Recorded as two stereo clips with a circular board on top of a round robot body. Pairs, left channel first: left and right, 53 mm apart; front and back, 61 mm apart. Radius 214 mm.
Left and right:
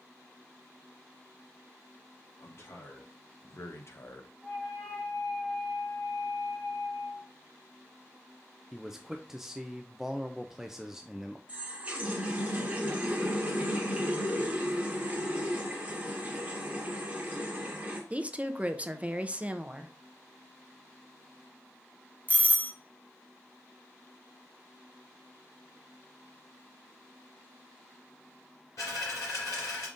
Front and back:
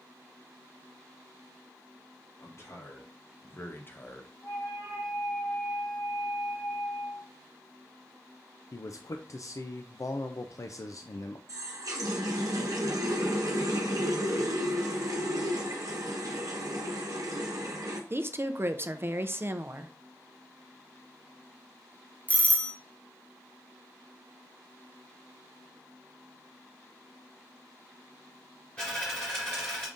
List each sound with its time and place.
2.4 s a man speaking: 45° left, 1.9 m; by 4.3 s 65° left, 0.8 m
4.4 s a flute: 10° right, 0.8 m
8.7 s a man speaking: 10° right, 0.6 m
11.5 s a running tap: 155° right, 1.0 m
18.1 s a woman speaking: 145° right, 0.7 m
22.3 s a doorbell: 50° left, 1.0 m
28.8 s a dropped coin: 65° left, 0.6 m